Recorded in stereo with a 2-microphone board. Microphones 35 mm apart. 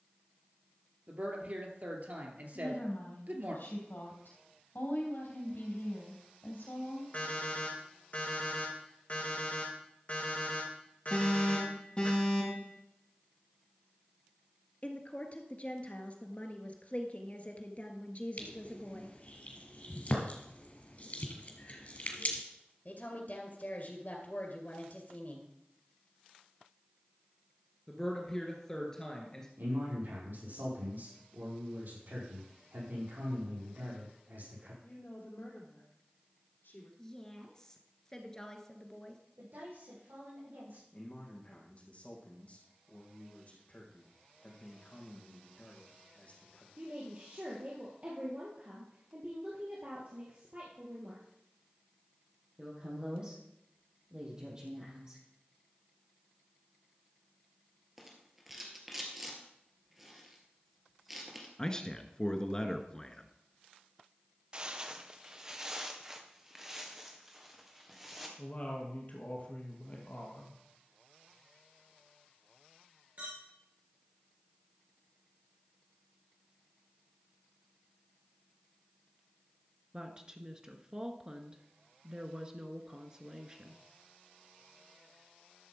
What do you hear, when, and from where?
1.1 s a man speaking: 50° right (ahead or behind), 2 m
2.5 s a woman speaking: 65° left (ahead or behind), 4 m
7.1 s an alarm clock: 40° left (ahead or behind), 4 m
11.1 s an alarm: 25° left (ahead or behind), 5.5 m
14.8 s a woman speaking: 40° left (ahead or behind), 1.5 m
18.4 s crushing: 40° left (ahead or behind), 2 m
22.9 s a woman speaking: 50° left (ahead or behind), 2.5 m
27.9 s a man speaking: 15° left (ahead or behind), 1.6 m
29.6 s a man speaking: 70° right (ahead or behind), 5 m
34.8 s a woman speaking: 65° left (ahead or behind), 3.5 m
37.0 s a woman speaking: 15° left (ahead or behind), 1.5 m
39.4 s a woman speaking: 75° right (ahead or behind), 6.5 m
40.9 s a man speaking: 40° left (ahead or behind), 4 m
46.8 s a woman speaking: 40° right (ahead or behind), 2 m
52.6 s a woman speaking: 25° right (ahead or behind), 4.5 m
58.0 s a rattle: 10° right (ahead or behind), 2 m
61.6 s a man speaking: 20° left (ahead or behind), 1.1 m
64.5 s footsteps: 30° right (ahead or behind), 0.9 m; by 68.3 s 10° right (ahead or behind), 2.5 m
68.4 s a woman speaking: 45° left (ahead or behind), 2 m
73.2 s a clink: 45° right (ahead or behind), 5 m
79.9 s a woman speaking: 25° right (ahead or behind), 1.1 m